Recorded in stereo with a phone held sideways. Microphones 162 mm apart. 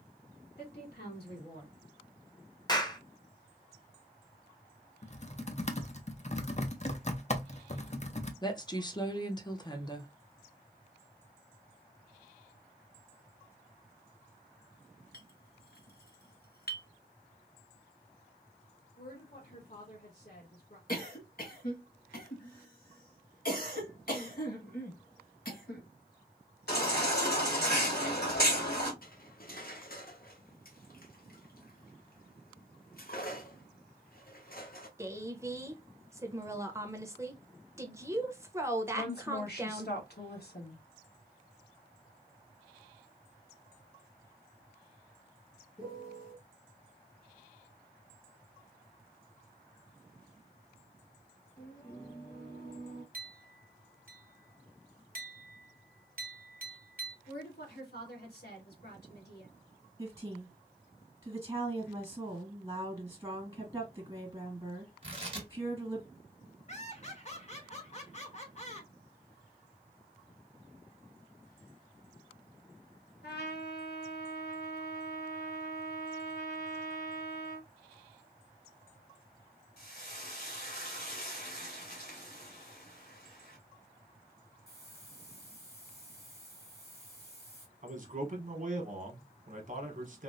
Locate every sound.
0.6 s a woman speaking: 75° left (ahead or behind), 2.5 m
2.7 s a clap: 25° left (ahead or behind), 0.6 m
5.0 s typing on a keyboard: 40° left (ahead or behind), 0.5 m
8.4 s a woman speaking: 25° left (ahead or behind), 0.6 m
15.1 s a clink: 65° left (ahead or behind), 0.7 m
19.0 s a woman speaking: 60° left (ahead or behind), 1.2 m
20.9 s a cough: 60° left (ahead or behind), 1.5 m
26.7 s a baby crying: 75° left (ahead or behind), 1.8 m
29.0 s cutlery clinking: 60° left (ahead or behind), 0.7 m
35.0 s a woman speaking: 15° right (ahead or behind), 0.7 m
38.9 s a woman speaking: 70° left (ahead or behind), 1.2 m
45.8 s a piano: 50° left (ahead or behind), 1.5 m
51.6 s singing: 70° left (ahead or behind), 1.7 m
53.1 s a clink: 60° right (ahead or behind), 0.9 m
57.3 s a woman speaking: 70° left (ahead or behind), 1.6 m
60.0 s a woman speaking: 25° right (ahead or behind), 1.4 m
65.0 s tearing paper: 35° right (ahead or behind), 1.1 m
66.7 s laughter: 40° left (ahead or behind), 1.1 m
73.2 s a trumpet: 80° left, 0.8 m
79.8 s frying: 65° left (ahead or behind), 1.3 m
84.7 s a hiss: 75° left (ahead or behind), 1.9 m
87.8 s a man speaking: 50° right (ahead or behind), 1.1 m